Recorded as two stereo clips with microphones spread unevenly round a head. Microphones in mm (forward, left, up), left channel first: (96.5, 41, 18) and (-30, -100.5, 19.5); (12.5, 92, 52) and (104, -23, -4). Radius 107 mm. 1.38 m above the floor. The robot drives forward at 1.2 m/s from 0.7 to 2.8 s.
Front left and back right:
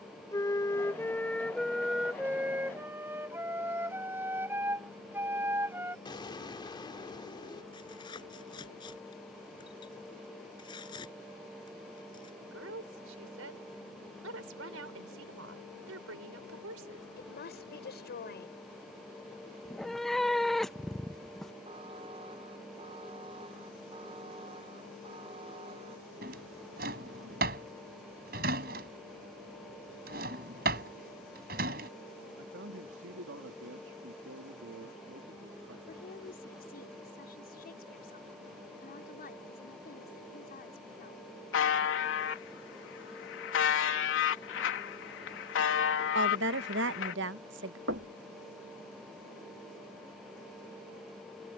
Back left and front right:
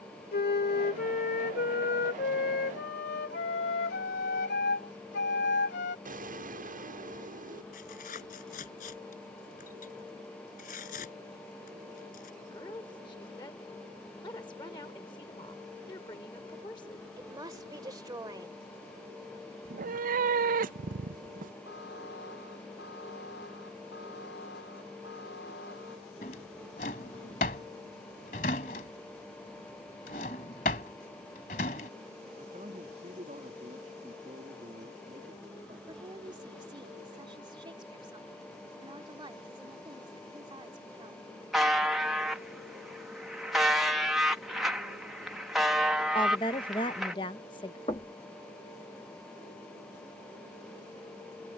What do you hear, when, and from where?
0.3 s a flute: 125° left; by 6.0 s 150° left
6.0 s an explosion: 20° right
7.7 s tearing paper: 120° left
12.4 s a woman speaking: 160° right
17.2 s a woman speaking: 15° left
19.6 s a cat meowing: 40° right
21.6 s a buzzer: 160° left
26.2 s a drawer: straight behind
32.4 s a man speaking: 115° right
35.9 s a woman speaking: 10° left
41.5 s a buzzer: 35° left
46.1 s a woman speaking: 170° right
47.9 s knocking: 165° right